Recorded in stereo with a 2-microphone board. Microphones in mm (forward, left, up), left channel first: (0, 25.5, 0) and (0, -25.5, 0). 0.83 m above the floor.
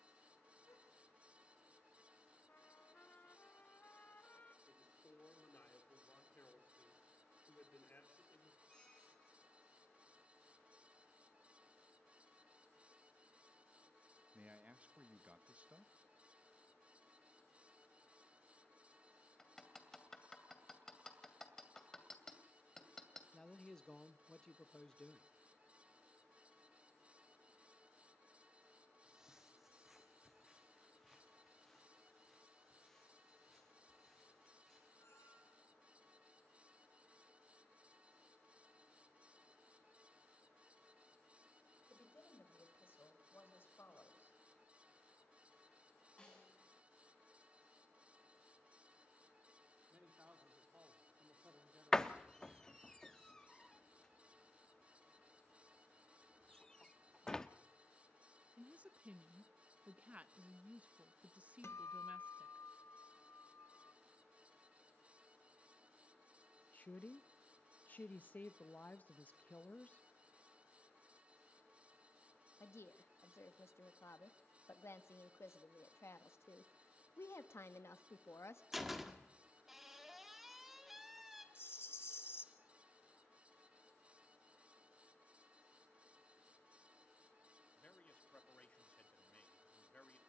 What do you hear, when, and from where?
0.6 s a gasp: 80° left, 8.5 m
2.5 s a trumpet: 35° left (ahead or behind), 1.4 m
4.7 s a man speaking: 35° left (ahead or behind), 3 m
8.7 s a squeak: 20° left (ahead or behind), 5.5 m
14.3 s a man speaking: 30° right (ahead or behind), 0.6 m
19.4 s hammering: 10° left (ahead or behind), 2 m
23.3 s a man speaking: 10° left (ahead or behind), 0.5 m
29.0 s footsteps: 15° right (ahead or behind), 1.2 m; by 34.9 s 5° left (ahead or behind), 9 m
35.0 s a squeak: 85° left, 9.5 m
41.9 s a woman speaking: 45° left (ahead or behind), 3 m
46.2 s a snare drum: 15° left (ahead or behind), 8 m
49.9 s a man speaking: 30° right (ahead or behind), 1.6 m
51.9 s a door slam: 10° left (ahead or behind), 0.6 m
58.6 s a woman speaking: 30° right (ahead or behind), 0.5 m
61.6 s a guitar: 55° left (ahead or behind), 0.9 m
66.7 s a woman speaking: 30° left (ahead or behind), 0.6 m
72.6 s a woman speaking: 55° left (ahead or behind), 0.8 m
78.7 s a door slam: 5° right (ahead or behind), 1.4 m
81.5 s a rattle: 55° left (ahead or behind), 1.0 m
87.8 s a man speaking: 25° left (ahead or behind), 1.2 m